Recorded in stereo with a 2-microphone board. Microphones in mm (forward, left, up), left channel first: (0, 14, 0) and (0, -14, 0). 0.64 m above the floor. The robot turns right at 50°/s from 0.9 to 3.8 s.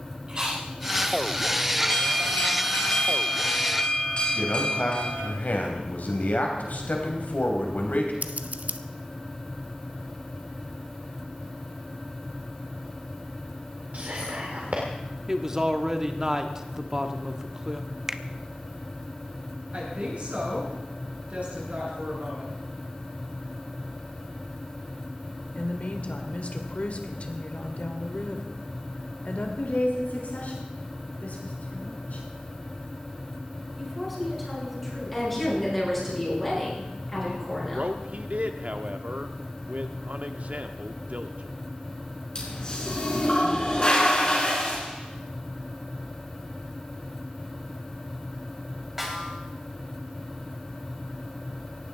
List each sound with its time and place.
0.3 s chewing: 25° right (ahead or behind), 7 m
1.8 s an alarm: 45° left, 4.5 m; by 5.2 s 145° left, 4.5 m
4.3 s a man speaking: 75° left (ahead or behind), 3.5 m
8.2 s scissors: 70° right (ahead or behind), 0.8 m
13.9 s whispering: 65° right (ahead or behind), 2 m
15.3 s a man speaking: 20° right (ahead or behind), 1.3 m
18.1 s a finger snap: 20° right (ahead or behind), 0.6 m
19.7 s a woman speaking: 55° right (ahead or behind), 6.5 m
25.6 s a woman speaking: 50° left (ahead or behind), 2 m
29.6 s a woman speaking: 75° left (ahead or behind), 5.5 m
33.8 s a woman speaking: 5° right (ahead or behind), 7 m
35.1 s a woman speaking: 5° left (ahead or behind), 8.5 m
37.7 s a man speaking: 60° right (ahead or behind), 1.0 m
42.4 s a toilet flushing: 30° left (ahead or behind), 4.5 m
49.0 s a snare drum: 5° right (ahead or behind), 3 m